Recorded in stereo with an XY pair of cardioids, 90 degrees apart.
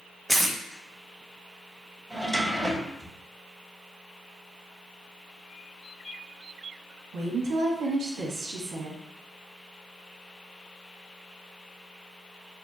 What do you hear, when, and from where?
0.3 s tape being pulled: 10° right, 0.9 m
2.1 s a drawer: 5° right, 2 m
7.1 s a woman speaking: 70° right, 1.4 m